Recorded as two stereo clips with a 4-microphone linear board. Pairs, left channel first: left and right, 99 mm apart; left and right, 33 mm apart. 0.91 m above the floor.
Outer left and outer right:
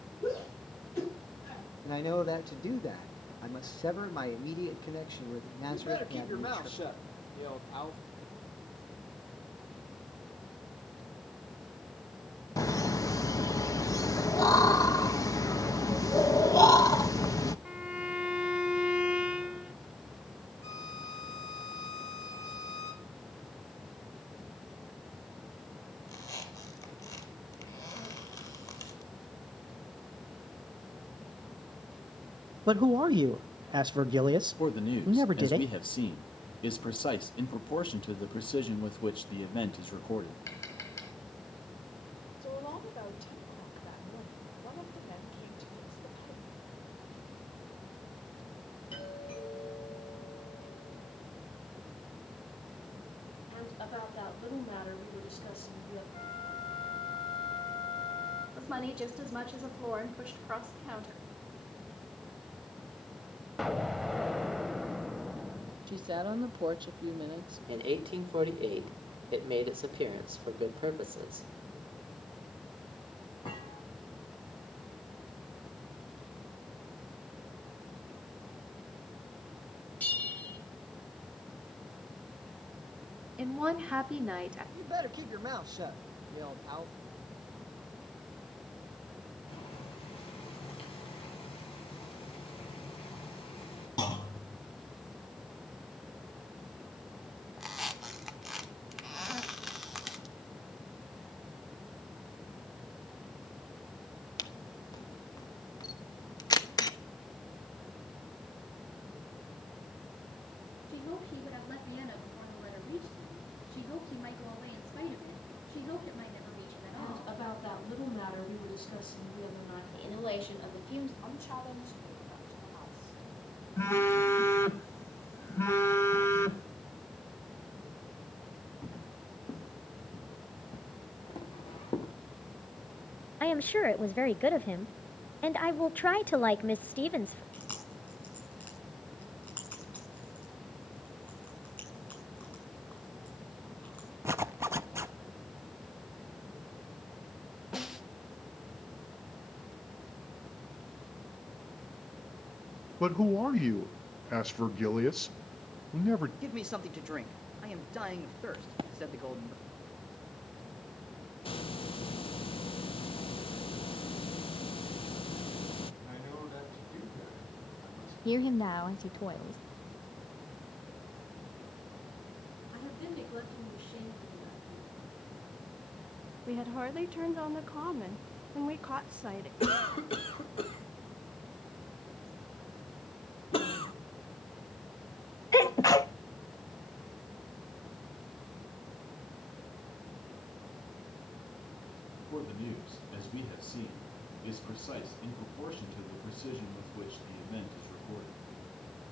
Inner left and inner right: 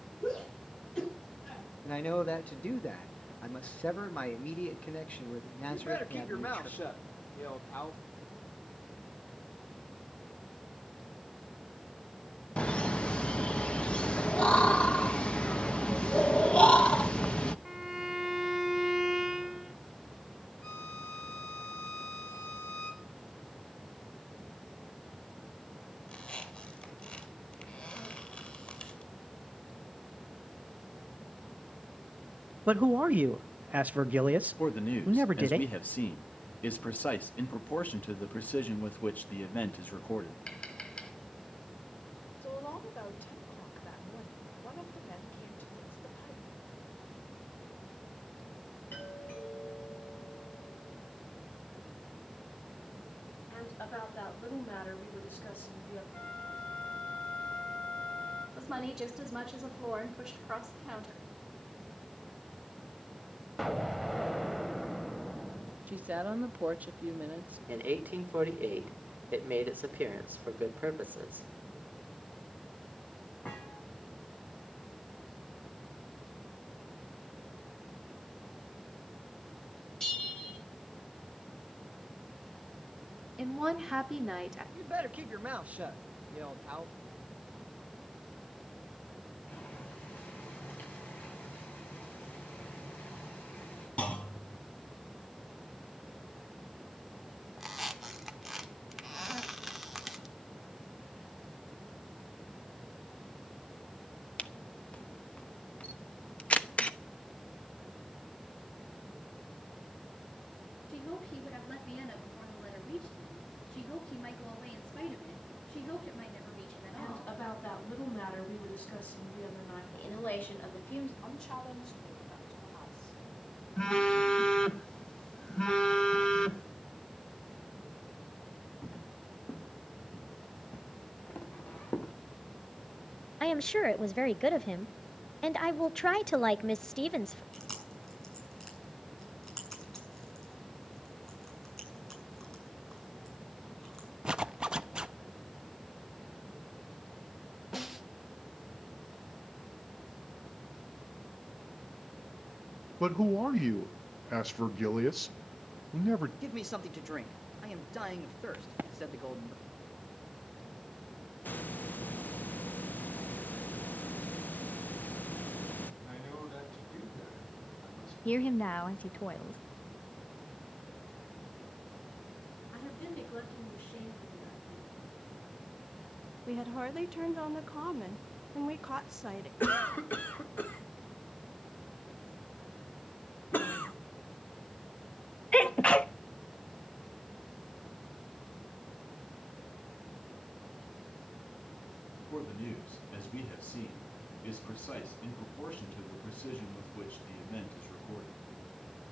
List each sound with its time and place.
0.2 s a shout: 30° left (ahead or behind), 8.5 m
1.9 s a man speaking: 45° left (ahead or behind), 1.5 m
5.7 s a man speaking: 65° left (ahead or behind), 2 m
12.6 s laughter: 35° left (ahead or behind), 1.0 m
17.6 s a violin: 10° right (ahead or behind), 0.6 m
20.6 s a violin: 80° left, 4 m
26.1 s a squeak: 35° left (ahead or behind), 3.5 m
32.7 s a man speaking: 50° right (ahead or behind), 0.7 m
34.6 s a man speaking: 60° left (ahead or behind), 1.4 m
40.5 s tapping: 35° left (ahead or behind), 3.5 m
42.4 s a woman speaking: 70° left (ahead or behind), 3 m
48.9 s a doorbell: 70° left (ahead or behind), 8.5 m
53.5 s a woman speaking: 80° left, 6 m
56.1 s a flute: 80° left, 6 m
58.6 s a woman speaking: 5° right (ahead or behind), 3.5 m
63.6 s an explosion: centre (ahead or behind), 0.7 m
65.9 s a woman speaking: 55° right (ahead or behind), 1.1 m
67.7 s a man speaking: 65° right (ahead or behind), 2.5 m
73.5 s a thud: 60° left (ahead or behind), 9 m
80.0 s a bell: 15° left (ahead or behind), 3 m
83.4 s a woman speaking: 10° right (ahead or behind), 2 m
84.7 s a man speaking: 45° right (ahead or behind), 1.1 m
89.5 s boiling: 80° left, 7.5 m
94.0 s a clunk: 45° left (ahead or behind), 3.5 m
97.6 s a squeak: 5° right (ahead or behind), 1.6 m
104.4 s a camera shutter: 45° left (ahead or behind), 1.0 m
110.9 s a woman speaking: 35° left (ahead or behind), 10 m
117.0 s a woman speaking: 60° left (ahead or behind), 6 m
119.9 s a woman speaking: 75° left (ahead or behind), 4 m
121.2 s a woman speaking: 25° left (ahead or behind), 7.5 m
123.8 s a phone buzzing: 25° left (ahead or behind), 1.0 m
128.8 s footsteps: 25° left (ahead or behind), 3 m; by 132.1 s 75° left (ahead or behind), 3 m
133.4 s a woman speaking: 20° left (ahead or behind), 0.5 m
137.5 s chewing: 15° left (ahead or behind), 7.5 m
144.2 s a zipper: 25° right (ahead or behind), 0.5 m
147.7 s a snare drum: 5° right (ahead or behind), 0.9 m
153.0 s a man speaking: 5° left (ahead or behind), 1.2 m
156.4 s a man speaking: 10° right (ahead or behind), 1.3 m
158.5 s a crack: 70° right (ahead or behind), 1.4 m
161.4 s a hiss: 70° left (ahead or behind), 0.6 m
166.0 s a man speaking: 25° left (ahead or behind), 8 m
168.2 s a woman speaking: 50° left (ahead or behind), 0.6 m
172.7 s a woman speaking: 60° left (ahead or behind), 9 m
176.5 s a woman speaking: 10° right (ahead or behind), 0.7 m
179.6 s a cough: 80° left, 2.5 m
185.5 s a sneeze: 40° left (ahead or behind), 0.9 m
192.3 s a man speaking: 60° left (ahead or behind), 6 m